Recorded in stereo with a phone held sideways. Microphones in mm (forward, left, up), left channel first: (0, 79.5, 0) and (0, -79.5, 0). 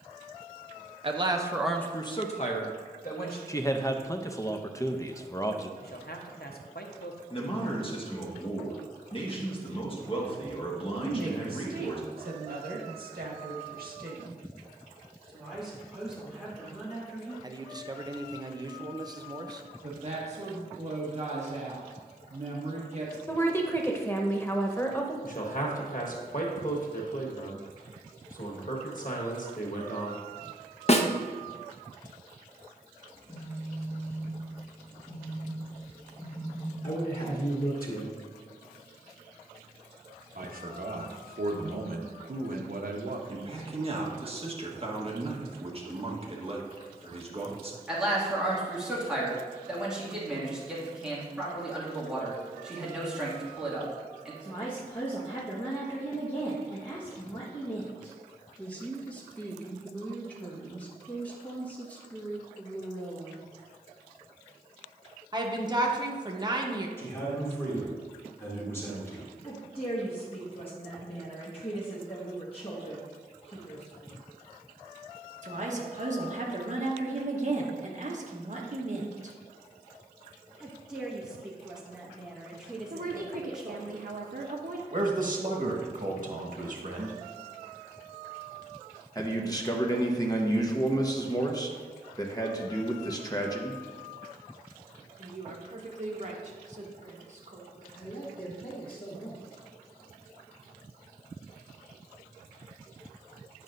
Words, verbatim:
At last, her arms grew so tired that when she, she had had plentiful opportunities for observation. In the modern system of war, nations the most wealthy are obliged to have recourse, said another, and stabbed her with her stick. I suppose I'll have to run after you. Have you discovered anything unusual, Missus Morse? But that sort of glow dies out. Memory gets... The worthy Cricket family, however, oh... We shall have to pass quite close to their playground. So in perfect silence, they went on. I would have you look to him. I forgot, for the moment, who and what I was. In packing out, the sister found a knife which the monk had left for his goats. At last, her arms grew so tired that when she did manage to get the can properly under the water, she had no strength to pull it up. And so I suppose I'll have to run after him again and ask him what he meant. They seem to speak in familiar terms, the responsive spirit of the world. I have been doctoring for nine years. She had him freely, and it was empty. How dare you speak to us in that manner and treat us as though we were children? So I suppose I'll have to run after him again and ask him what he meant. How dare you speak to us in that manner and treat us as though we were children? The worthy Cricket family, however, avoid... Where's the sluggard? Called Tom to his friend. Have you discovered anything unusual, Missus Morse, that had to do with this tragedy? You are perfectly right, said the Prince coldly. I like their face so much.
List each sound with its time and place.
1.0 s a man speaking: 35° right (ahead or behind), 0.8 m; by 3.4 s 70° left (ahead or behind), 1.2 m
3.5 s a man speaking: 20° left (ahead or behind), 0.5 m
5.8 s a man speaking: 75° left (ahead or behind), 0.8 m
7.3 s a man speaking: 35° left (ahead or behind), 1.4 m
11.0 s a woman speaking: 75° right (ahead or behind), 1.5 m
15.3 s a woman speaking: 5° right (ahead or behind), 3 m
17.4 s a man speaking: 25° right (ahead or behind), 0.6 m
19.8 s a woman speaking: 45° right (ahead or behind), 1.2 m
23.3 s a woman speaking: 15° left (ahead or behind), 0.8 m
25.2 s a man speaking: 55° left (ahead or behind), 1.3 m
30.9 s a snare drum: 40° left (ahead or behind), 0.5 m
33.1 s a phone buzzing: 15° left (ahead or behind), 3 m
36.8 s a man speaking: 65° left (ahead or behind), 1.3 m
40.4 s a man speaking: 65° right (ahead or behind), 0.9 m
43.3 s a man speaking: 35° right (ahead or behind), 1.2 m
47.9 s a man speaking: 5° right (ahead or behind), 2.0 m
54.4 s a woman speaking: 35° left (ahead or behind), 1.2 m
58.6 s a woman speaking: 10° left (ahead or behind), 1.5 m
65.3 s a woman speaking: 25° right (ahead or behind), 0.8 m
67.0 s a man speaking: 15° left (ahead or behind), 2.5 m
69.4 s a woman speaking: 35° left (ahead or behind), 1.1 m
75.4 s a woman speaking: 50° right (ahead or behind), 1.1 m
80.6 s a woman speaking: 5° right (ahead or behind), 1.4 m
82.9 s a woman speaking: 60° right (ahead or behind), 0.8 m
84.9 s a man speaking: 60° right (ahead or behind), 1.4 m
89.2 s a man speaking: 25° left (ahead or behind), 0.8 m
95.2 s a woman speaking: 50° right (ahead or behind), 1.1 m
97.9 s a man speaking: 65° left (ahead or behind), 2 m